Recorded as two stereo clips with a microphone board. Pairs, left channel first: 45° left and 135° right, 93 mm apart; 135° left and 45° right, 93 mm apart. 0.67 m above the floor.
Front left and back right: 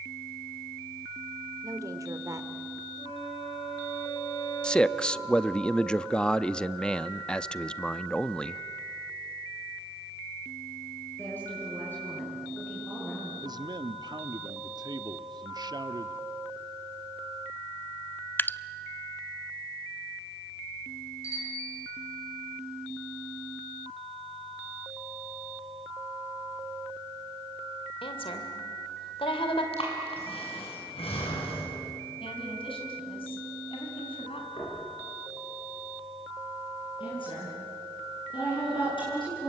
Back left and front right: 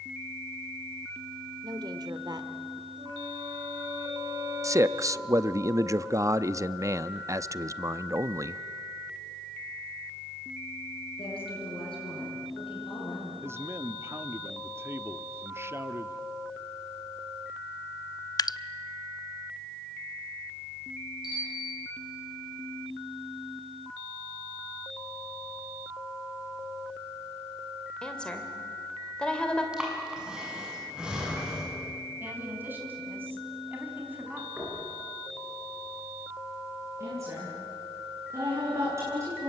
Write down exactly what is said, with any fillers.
No danger of that. six. Whether the image of God is in man as to his mind only. There stood the wise woman, looking all round. His men pounded on the tables and shouted, Answer, that I had left. Family officials, yes. Everything forgotten. Answer, that I have about twenty-four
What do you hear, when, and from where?
1.6 s a woman speaking: 85° right, 2 m
3.0 s a flute: straight ahead, 9 m
4.6 s a man speaking: 30° right, 0.6 m
11.2 s a woman speaking: 115° left, 9.5 m
13.4 s a man speaking: 100° right, 1.0 m
18.4 s dripping: 110° left, 0.5 m
21.2 s a bicycle bell: 10° right, 9 m
28.0 s a woman speaking: 55° left, 2.5 m
29.7 s breathing: 40° left, 6 m
32.2 s a woman speaking: 25° left, 5 m
34.6 s knocking: 35° left, 8.5 m
37.0 s a woman speaking: 15° left, 9.5 m